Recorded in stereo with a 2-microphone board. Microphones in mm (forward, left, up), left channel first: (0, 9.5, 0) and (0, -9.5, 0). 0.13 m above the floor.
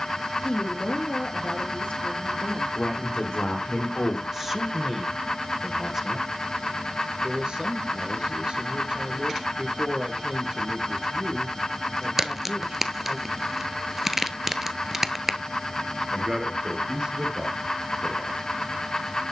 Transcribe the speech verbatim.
Do you know more about this from his band? Wanting to drop him? Oh, certainly. But that's not. There were some houses in which I lived before I came to live with you that got built. I I've got it. So east of the bus. Go back.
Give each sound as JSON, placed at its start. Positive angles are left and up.
{"t": 0.4, "sound": "a woman speaking", "side_deg": 60, "distance_m": 3.0}
{"t": 2.8, "sound": "a man speaking", "side_deg": 65, "distance_m": 3.5}
{"t": 4.3, "sound": "a man speaking", "side_deg": -25, "distance_m": 2.5}
{"t": 7.2, "sound": "a man speaking", "side_deg": -50, "distance_m": 2.5}
{"t": 12.2, "sound": "a crack", "side_deg": -25, "distance_m": 0.9}
{"t": 16.1, "sound": "a man speaking", "side_deg": -45, "distance_m": 2.5}